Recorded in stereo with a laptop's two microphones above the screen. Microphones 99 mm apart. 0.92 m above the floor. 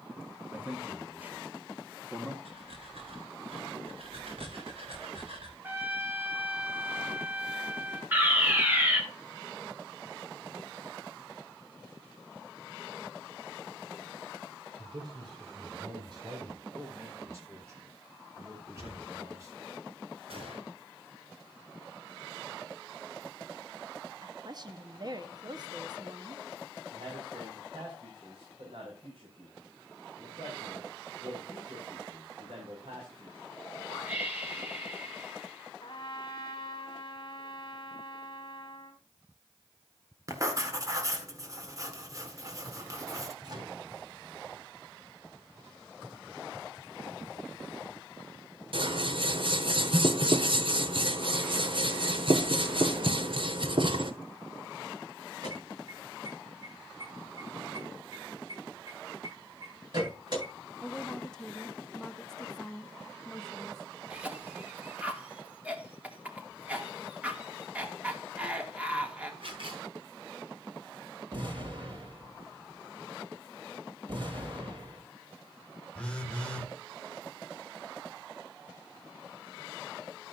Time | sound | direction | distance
0.5 | a man speaking | 15° right (ahead or behind) | 1.3 m
2.5 | breathing | 80° right | 3.5 m
5.6 | a trumpet | 25° right (ahead or behind) | 3 m
8.1 | a fire alarm | 20° right (ahead or behind) | 2.5 m
14.8 | a man speaking | 50° right (ahead or behind) | 2.5 m
16.7 | a man speaking | 30° right (ahead or behind) | 3.5 m
18.8 | a thud | 65° right (ahead or behind) | 5.5 m
20.3 | a gunshot | 80° right | 6 m
24.2 | a woman speaking | 45° right (ahead or behind) | 1.1 m
26.9 | a man speaking | 85° right | 5 m
33.6 | a whoosh | 15° right (ahead or behind) | 4 m
35.8 | a trumpet | 50° left (ahead or behind) | 1.7 m
40.3 | writing | 35° right (ahead or behind) | 1.6 m
43.4 | a microwave | 45° right (ahead or behind) | 4 m
48.7 | scissors | 60° right (ahead or behind) | 1.1 m
55.4 | an alarm | 50° right (ahead or behind) | 9 m
60.8 | a woman speaking | 5° left (ahead or behind) | 0.7 m
64.1 | a cough | 15° right (ahead or behind) | 2 m
69.4 | a camera shutter | 65° right (ahead or behind) | 6 m
71.3 | an explosion | 55° right (ahead or behind) | 6 m
76.0 | a phone buzzing | 10° left (ahead or behind) | 1.3 m